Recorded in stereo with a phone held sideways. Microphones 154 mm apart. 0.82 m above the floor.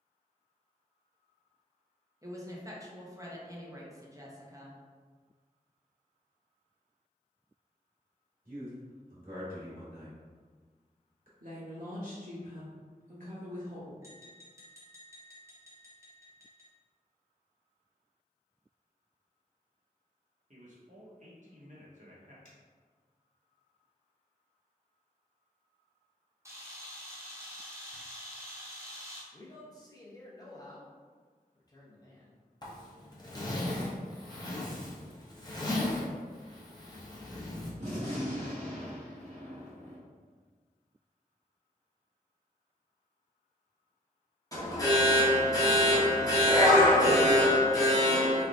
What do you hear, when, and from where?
2.2 s a woman speaking: 20° right (ahead or behind), 0.7 m
8.4 s a man speaking: 70° right (ahead or behind), 1.9 m
11.4 s a woman speaking: 60° right (ahead or behind), 1.6 m
14.0 s tapping: 20° right (ahead or behind), 0.8 m
20.5 s a man speaking: 50° right (ahead or behind), 1.1 m
22.4 s a finger snap: 50° left (ahead or behind), 1.6 m
26.4 s a camera shutter: 20° right (ahead or behind), 0.8 m
29.3 s a man speaking: 25° left (ahead or behind), 0.9 m
32.6 s a zipper: 25° left (ahead or behind), 0.8 m
37.8 s a gunshot: 50° right (ahead or behind), 1.4 m
44.5 s an alarm: 25° left (ahead or behind), 1.4 m